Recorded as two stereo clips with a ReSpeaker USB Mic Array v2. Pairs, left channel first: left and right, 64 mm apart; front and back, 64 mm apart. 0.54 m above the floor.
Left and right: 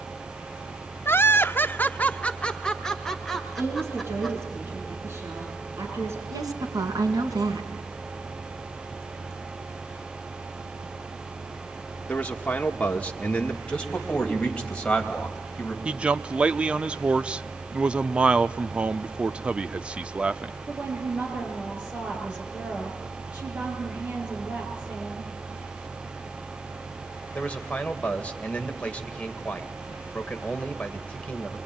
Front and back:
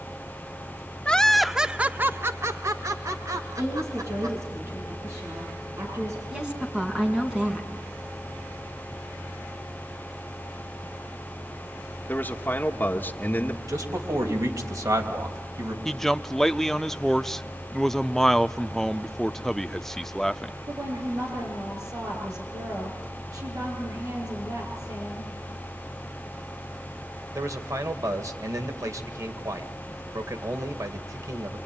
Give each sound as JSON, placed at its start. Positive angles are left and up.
{"t": 1.1, "sound": "laughter", "azimuth_deg": 65, "distance_m": 0.8}
{"t": 3.6, "sound": "a woman speaking", "azimuth_deg": -140, "distance_m": 8.0}
{"t": 6.3, "sound": "a woman speaking", "azimuth_deg": -105, "distance_m": 4.5}
{"t": 12.1, "sound": "a man speaking", "azimuth_deg": 30, "distance_m": 1.4}
{"t": 13.7, "sound": "a man speaking", "azimuth_deg": 160, "distance_m": 3.0}
{"t": 15.8, "sound": "a man speaking", "azimuth_deg": -70, "distance_m": 0.6}
{"t": 20.7, "sound": "a woman speaking", "azimuth_deg": -165, "distance_m": 8.5}
{"t": 27.4, "sound": "a man speaking", "azimuth_deg": 155, "distance_m": 2.0}